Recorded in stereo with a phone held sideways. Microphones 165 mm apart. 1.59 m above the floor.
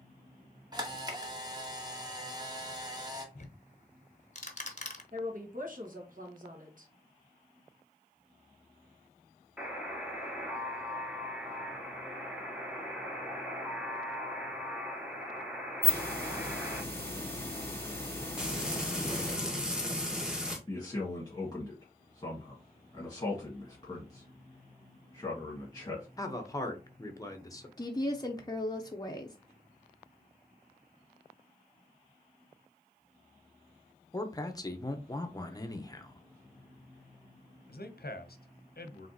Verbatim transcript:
There will be bushels of plums on it. The assailant opened it, somehow, and assaulted Miss Prince. Shot her in the chest. Have a heart, replied the servant. Devious and perilous ways. Poor Patsy won't want one anyhow. As they passed, Edward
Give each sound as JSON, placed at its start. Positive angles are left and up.
{"t": 0.7, "sound": "a camera shutter", "side_deg": -25, "distance_m": 1.1}
{"t": 3.4, "sound": "ticking", "side_deg": 45, "distance_m": 0.7}
{"t": 5.1, "sound": "a woman speaking", "side_deg": -55, "distance_m": 1.6}
{"t": 9.6, "sound": "a buzzer", "side_deg": -10, "distance_m": 1.0}
{"t": 15.8, "sound": "a hiss", "side_deg": 15, "distance_m": 1.7}
{"t": 18.4, "sound": "frying", "side_deg": -5, "distance_m": 1.3}
{"t": 20.7, "sound": "a man speaking", "side_deg": 25, "distance_m": 1.7}
{"t": 26.2, "sound": "a man speaking", "side_deg": 20, "distance_m": 0.9}
{"t": 27.8, "sound": "a woman speaking", "side_deg": 25, "distance_m": 0.6}
{"t": 34.1, "sound": "a man speaking", "side_deg": 20, "distance_m": 0.7}
{"t": 37.7, "sound": "a man speaking", "side_deg": 70, "distance_m": 0.7}